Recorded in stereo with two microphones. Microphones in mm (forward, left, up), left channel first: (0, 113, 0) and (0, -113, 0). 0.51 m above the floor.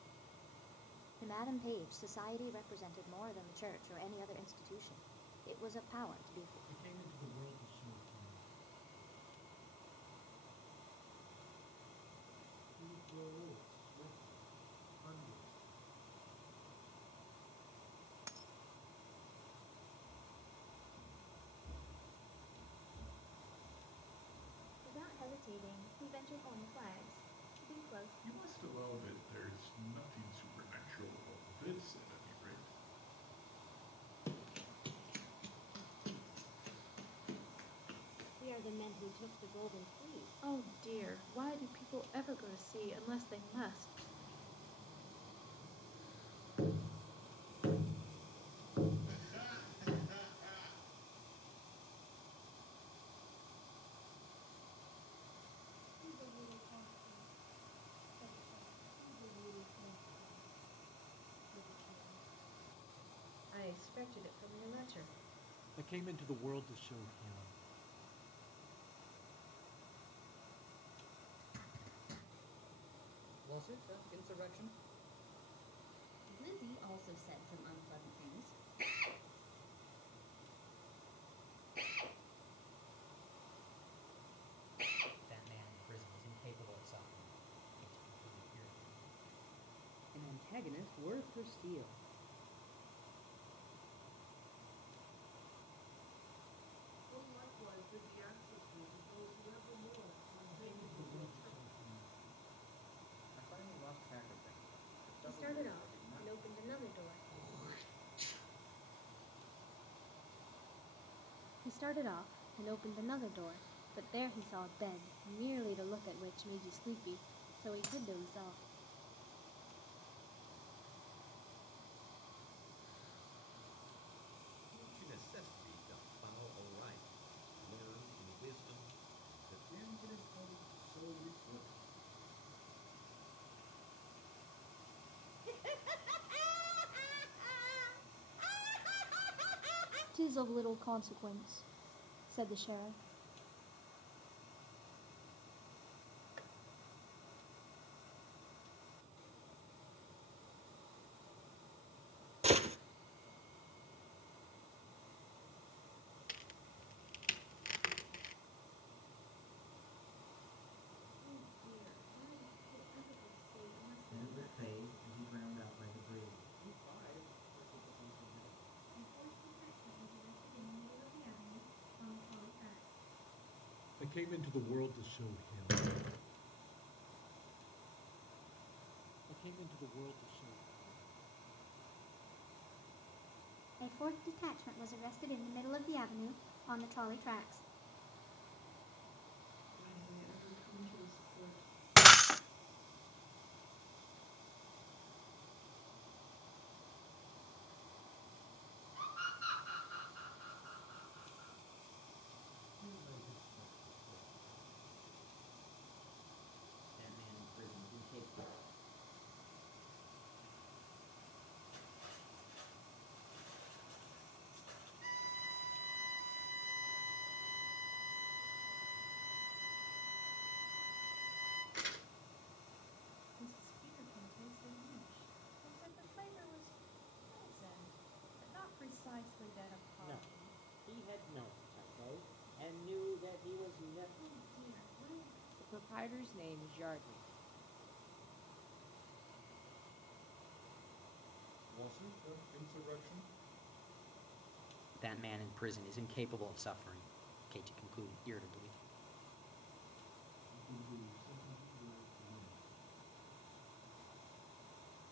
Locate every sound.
1.2 s a woman speaking: 15° left (ahead or behind), 0.9 m
6.7 s a man speaking: 60° right (ahead or behind), 3.5 m
12.8 s a man speaking: 80° right, 5.5 m
18.3 s a dropped coin: 10° right (ahead or behind), 0.5 m
20.1 s running footsteps: 5° left (ahead or behind), 4.5 m; by 25.8 s 65° right (ahead or behind), 4.5 m
24.9 s a woman speaking: 5° right (ahead or behind), 1.6 m
28.2 s a man speaking: 70° right (ahead or behind), 4 m
34.3 s running footsteps: 10° left (ahead or behind), 0.9 m; by 38.3 s 70° right (ahead or behind), 3 m
38.4 s a woman speaking: 25° left (ahead or behind), 1.3 m
40.4 s a woman speaking: 5° right (ahead or behind), 1.2 m
44.0 s tapping: 70° right (ahead or behind), 4.5 m
49.1 s laughter: 50° right (ahead or behind), 3.5 m
56.0 s a woman speaking: 30° right (ahead or behind), 3 m
58.9 s a woman speaking: 80° right, 9 m
63.5 s a woman speaking: 55° right (ahead or behind), 1.8 m
65.8 s a man speaking: 5° left (ahead or behind), 0.9 m
71.4 s a zipper: 40° right (ahead or behind), 4 m
73.5 s a man speaking: 45° right (ahead or behind), 1.4 m
76.3 s a woman speaking: 45° right (ahead or behind), 2 m
78.8 s a drill: 40° right (ahead or behind), 2.5 m
85.2 s a man speaking: 40° right (ahead or behind), 2.5 m
90.1 s a man speaking: 40° right (ahead or behind), 1.0 m
97.1 s a woman speaking: 75° right (ahead or behind), 7 m
100.5 s a man speaking: 75° right (ahead or behind), 9.5 m
103.4 s a man speaking: 20° left (ahead or behind), 2.5 m
105.2 s a woman speaking: 45° left (ahead or behind), 1.8 m
107.3 s throat clearing: 25° right (ahead or behind), 2.5 m
111.7 s a woman speaking: 15° right (ahead or behind), 0.7 m
117.8 s a dropped coin: 25° right (ahead or behind), 2 m
124.7 s a man speaking: 55° right (ahead or behind), 2 m
129.7 s a man speaking: 65° right (ahead or behind), 6 m
135.5 s laughter: 35° right (ahead or behind), 2 m
140.1 s a woman speaking: 20° right (ahead or behind), 0.7 m
146.4 s chopping: 65° right (ahead or behind), 0.7 m
152.4 s a gunshot: 30° right (ahead or behind), 0.7 m
156.3 s a crack: 35° left (ahead or behind), 0.9 m
161.2 s a woman speaking: 85° right, 9.5 m
164.1 s a man speaking: 75° right (ahead or behind), 6.5 m
166.6 s a man speaking: 75° right (ahead or behind), 9 m
168.9 s a woman speaking: 55° right (ahead or behind), 4 m
174.0 s a man speaking: 55° left (ahead or behind), 1.3 m
175.7 s a door slam: 65° right (ahead or behind), 1.6 m
179.3 s a man speaking: 25° left (ahead or behind), 1.0 m
183.8 s a woman speaking: 15° left (ahead or behind), 1.4 m
189.8 s a woman speaking: 35° right (ahead or behind), 5.5 m
192.0 s breaking glass: centre (ahead or behind), 0.6 m
198.9 s a scream: 75° right (ahead or behind), 7 m
202.8 s a man speaking: 65° right (ahead or behind), 3 m
206.9 s a man speaking: 40° right (ahead or behind), 5 m
208.4 s a clap: 80° right, 10 m
211.7 s cutlery clinking: 85° right, 9.5 m
215.0 s a violin: 80° right, 2.5 m
221.7 s crumpling: 55° right (ahead or behind), 2.5 m
223.4 s a woman speaking: 10° left (ahead or behind), 3 m
230.0 s a man speaking: 25° right (ahead or behind), 1.3 m
234.2 s a woman speaking: 85° right, 8 m
235.6 s a woman speaking: 5° right (ahead or behind), 0.7 m
241.7 s a man speaking: 55° right (ahead or behind), 2.5 m
244.9 s a man speaking: centre (ahead or behind), 0.9 m
250.5 s a man speaking: 80° right, 6 m